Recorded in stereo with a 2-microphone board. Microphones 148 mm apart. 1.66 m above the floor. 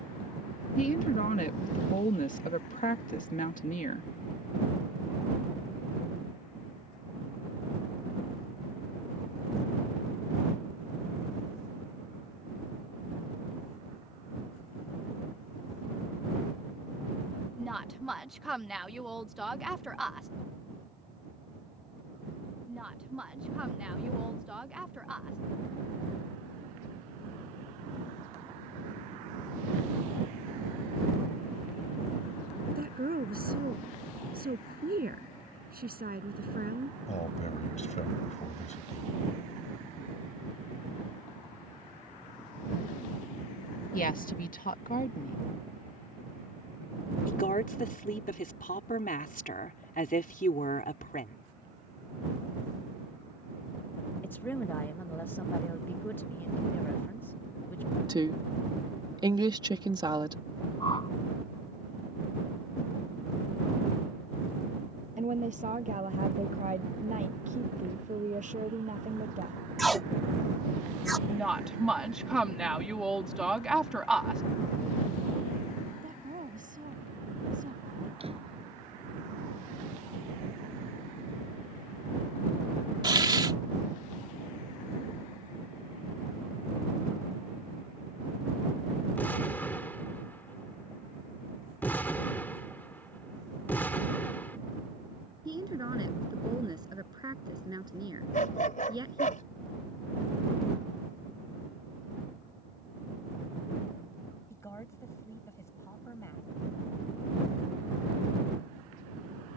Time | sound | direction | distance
0.8 | a woman speaking | 60° left (ahead or behind) | ?
17.6 | a woman speaking | centre (ahead or behind) | ?
22.7 | a woman speaking | 5° right (ahead or behind) | ?
32.7 | a woman speaking | 90° right | ?
37.1 | a man speaking | 50° left (ahead or behind) | ?
43.9 | a woman speaking | 70° left (ahead or behind) | ?
47.3 | a woman speaking | 70° left (ahead or behind) | ?
54.2 | a woman speaking | 15° left (ahead or behind) | ?
58.1 | a woman speaking | 30° right (ahead or behind) | ?
60.8 | a whoosh | 35° left (ahead or behind) | ?
65.2 | a woman speaking | 55° right (ahead or behind) | ?
69.8 | tape being pulled | centre (ahead or behind) | ?
71.3 | a woman speaking | 5° right (ahead or behind) | ?
76.0 | a woman speaking | 60° right (ahead or behind) | ?
78.2 | a door slam | 40° right (ahead or behind) | ?
83.0 | a hiss | 30° right (ahead or behind) | ?
89.2 | an explosion | 15° left (ahead or behind) | ?
95.5 | a woman speaking | 25° right (ahead or behind) | ?
98.3 | a dog barking | 60° left (ahead or behind) | ?
104.5 | a woman speaking | 20° left (ahead or behind) | ?